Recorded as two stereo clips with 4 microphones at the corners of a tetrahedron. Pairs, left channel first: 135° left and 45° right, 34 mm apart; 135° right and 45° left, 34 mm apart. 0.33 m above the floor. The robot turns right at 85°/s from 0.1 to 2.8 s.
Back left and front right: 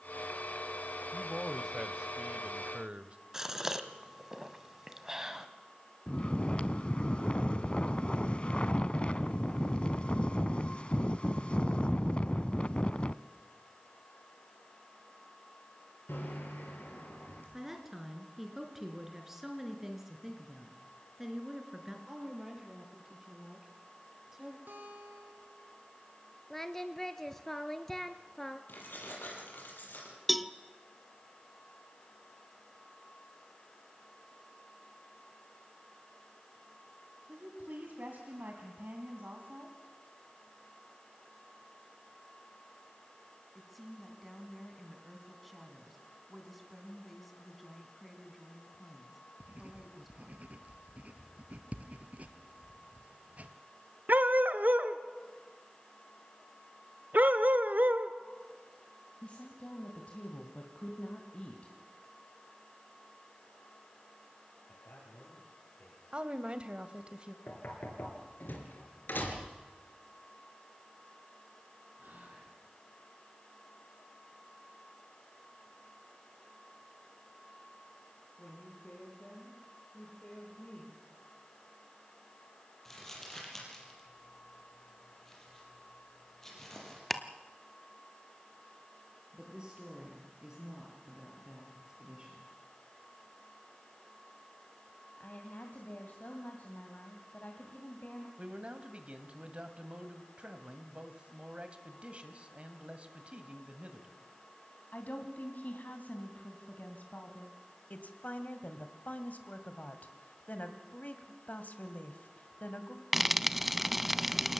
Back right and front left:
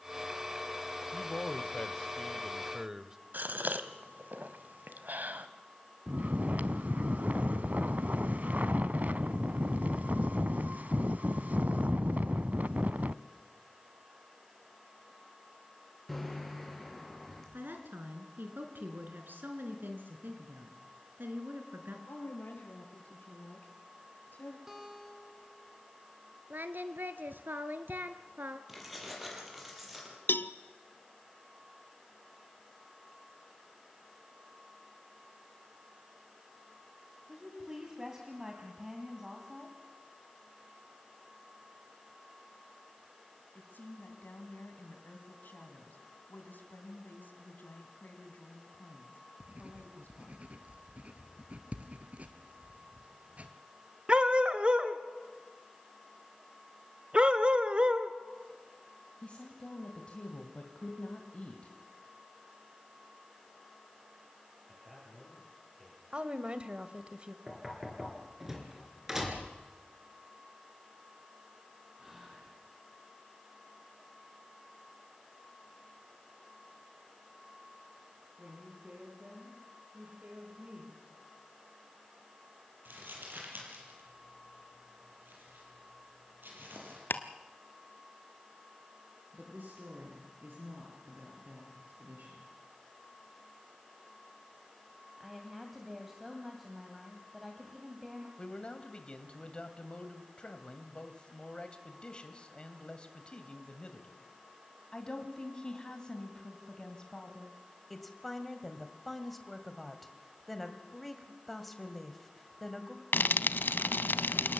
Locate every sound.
1.1 s a man speaking: 165° right, 1.1 m; by 3.2 s 20° right, 1.1 m
3.3 s a gasp: 30° left, 1.3 m
6.1 s snoring: 80° left, 0.5 m
16.1 s a bicycle bell: 135° left, 4.5 m
17.5 s a woman speaking: 35° left, 3.5 m
22.1 s a woman speaking: 120° right, 7 m
24.7 s a guitar: 30° right, 4 m
26.5 s singing: 55° left, 1.2 m
28.7 s keys jangling: 130° left, 6 m
30.3 s a cowbell: 135° right, 0.6 m
37.3 s a woman speaking: 30° right, 2.5 m
43.5 s a woman speaking: 135° right, 3 m
49.4 s writing: 5° right, 1.5 m
54.1 s a dog barking: 15° right, 1.1 m
59.2 s a woman speaking: 175° left, 2 m
64.7 s a man speaking: 135° left, 8 m
66.1 s a woman speaking: 5° right, 1.3 m
67.5 s knocking: 125° left, 4 m
72.0 s whispering: 35° right, 4.5 m
78.4 s a woman speaking: 85° left, 8 m
82.8 s crumpling: 55° left, 6.5 m
87.1 s ticking: 140° right, 1.0 m
89.3 s a woman speaking: 15° left, 5.5 m
95.2 s a woman speaking: 130° left, 2.5 m
98.4 s a man speaking: 85° right, 2.5 m
104.9 s a woman speaking: 160° left, 2.5 m
107.9 s a woman speaking: 140° left, 2 m
113.1 s frying: 130° right, 0.5 m